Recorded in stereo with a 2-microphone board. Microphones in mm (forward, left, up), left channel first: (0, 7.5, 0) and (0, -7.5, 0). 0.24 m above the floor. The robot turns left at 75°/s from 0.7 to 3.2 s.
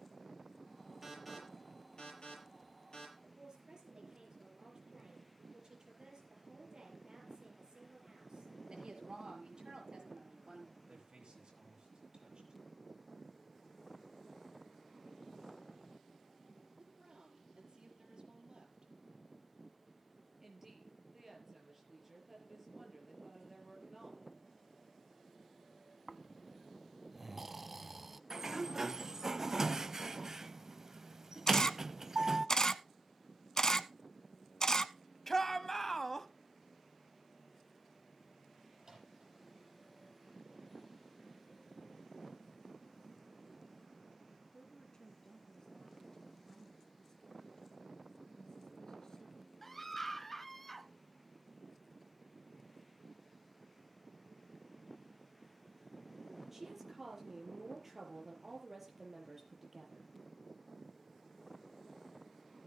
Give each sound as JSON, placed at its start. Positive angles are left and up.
{"t": 1.0, "sound": "an alarm", "side_deg": -5, "distance_m": 6.5}
{"t": 3.2, "sound": "a man speaking", "side_deg": -60, "distance_m": 6.0}
{"t": 8.7, "sound": "a woman speaking", "side_deg": -70, "distance_m": 6.0}
{"t": 10.9, "sound": "a man speaking", "side_deg": -75, "distance_m": 6.0}
{"t": 16.8, "sound": "a woman speaking", "side_deg": -75, "distance_m": 4.5}
{"t": 20.4, "sound": "a woman speaking", "side_deg": -25, "distance_m": 5.0}
{"t": 26.1, "sound": "snoring", "side_deg": -15, "distance_m": 0.6}
{"t": 28.3, "sound": "a sliding door", "side_deg": -30, "distance_m": 0.6}
{"t": 31.5, "sound": "a camera shutter", "side_deg": 35, "distance_m": 0.7}
{"t": 35.3, "sound": "a shout", "side_deg": 25, "distance_m": 1.2}
{"t": 38.8, "sound": "a microwave", "side_deg": -50, "distance_m": 8.0}
{"t": 44.5, "sound": "a woman speaking", "side_deg": 40, "distance_m": 4.0}
{"t": 49.6, "sound": "a scream", "side_deg": 15, "distance_m": 0.9}
{"t": 56.5, "sound": "a woman speaking", "side_deg": -20, "distance_m": 5.5}